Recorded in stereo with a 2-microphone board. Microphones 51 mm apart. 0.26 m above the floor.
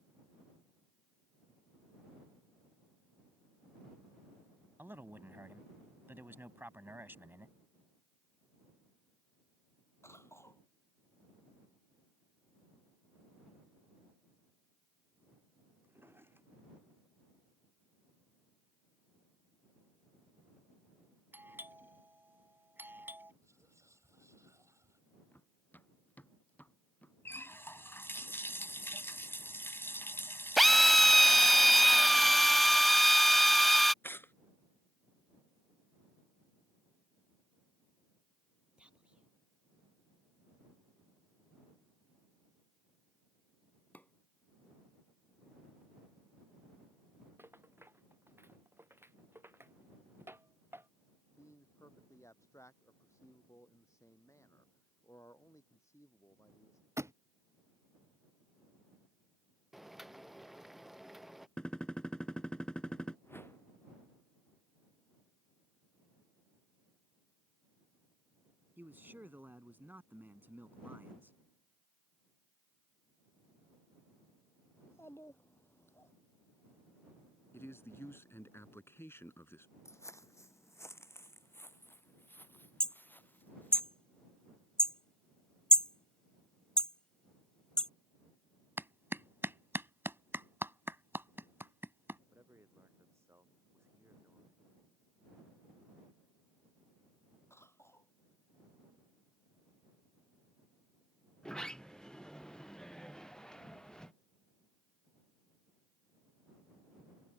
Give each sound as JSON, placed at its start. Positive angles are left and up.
{"t": 4.8, "sound": "a man speaking", "side_deg": -45}
{"t": 10.0, "sound": "a cough", "side_deg": 60}
{"t": 15.8, "sound": "a drawer", "side_deg": -50}
{"t": 21.3, "sound": "a doorbell", "side_deg": -45}
{"t": 23.4, "sound": "whispering", "side_deg": -70}
{"t": 25.3, "sound": "running footsteps", "side_deg": 40}
{"t": 27.2, "sound": "a running tap", "side_deg": 50}
{"t": 30.6, "sound": "a drill", "side_deg": 5}
{"t": 34.0, "sound": "tearing paper", "side_deg": 50}
{"t": 38.8, "sound": "whispering", "side_deg": -20}
{"t": 43.9, "sound": "a pop", "side_deg": 35}
{"t": 47.4, "sound": "a rattle", "side_deg": -50}
{"t": 51.4, "sound": "a man speaking", "side_deg": 80}
{"t": 57.0, "sound": "a thud", "side_deg": -70}
{"t": 59.7, "sound": "boiling", "side_deg": -10}
{"t": 61.6, "sound": "a gunshot", "side_deg": 20}
{"t": 63.2, "sound": "a whoosh", "side_deg": 50}
{"t": 68.8, "sound": "a man speaking", "side_deg": -40}
{"t": 74.8, "sound": "a child speaking", "side_deg": 55}
{"t": 77.5, "sound": "a man speaking", "side_deg": 55}
{"t": 79.8, "sound": "footsteps", "side_deg": 70}
{"t": 82.8, "sound": "hammering", "side_deg": 15}
{"t": 88.8, "sound": "a clap", "side_deg": -50}
{"t": 92.3, "sound": "a man speaking", "side_deg": -60}
{"t": 97.5, "sound": "a cough", "side_deg": 60}
{"t": 101.4, "sound": "a sliding door", "side_deg": 15}